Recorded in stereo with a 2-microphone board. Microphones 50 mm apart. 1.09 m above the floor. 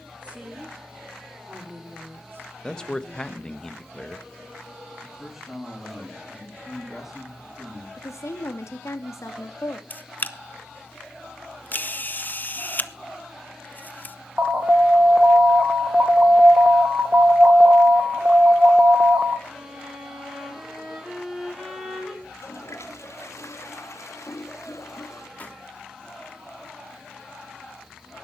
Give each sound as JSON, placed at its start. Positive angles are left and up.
{"t": 0.2, "sound": "a woman speaking", "side_deg": -25, "distance_m": 2.5}
{"t": 2.6, "sound": "a man speaking", "side_deg": 15, "distance_m": 1.2}
{"t": 5.0, "sound": "a man speaking", "side_deg": -10, "distance_m": 8.5}
{"t": 8.0, "sound": "a woman speaking", "side_deg": 75, "distance_m": 2.5}
{"t": 9.9, "sound": "a camera shutter", "side_deg": 40, "distance_m": 0.7}
{"t": 14.4, "sound": "an alarm", "side_deg": -35, "distance_m": 1.3}
{"t": 19.5, "sound": "a violin", "side_deg": -10, "distance_m": 4.5}
{"t": 22.2, "sound": "a toilet flushing", "side_deg": 70, "distance_m": 0.9}
{"t": 25.4, "sound": "a pop", "side_deg": 30, "distance_m": 2.0}